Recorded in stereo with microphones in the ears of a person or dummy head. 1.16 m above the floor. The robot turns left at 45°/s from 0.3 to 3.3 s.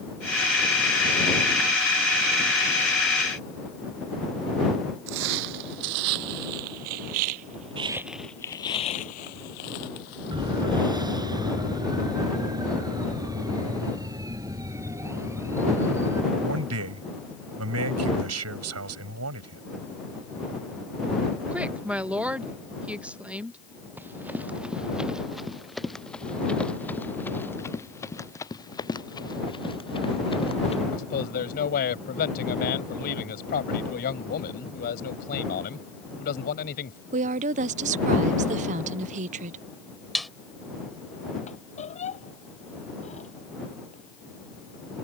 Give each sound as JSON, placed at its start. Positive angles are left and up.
{"t": 5.1, "sound": "footsteps", "side_deg": -65}
{"t": 10.3, "sound": "a siren", "side_deg": -20}
{"t": 16.3, "sound": "a man speaking", "side_deg": -80}
{"t": 21.5, "sound": "a woman speaking", "side_deg": -5}
{"t": 24.0, "sound": "running footsteps", "side_deg": -10}
{"t": 30.9, "sound": "a man speaking", "side_deg": 55}
{"t": 37.1, "sound": "a woman speaking", "side_deg": -35}
{"t": 40.1, "sound": "a snare drum", "side_deg": 5}
{"t": 41.5, "sound": "a squeak", "side_deg": 35}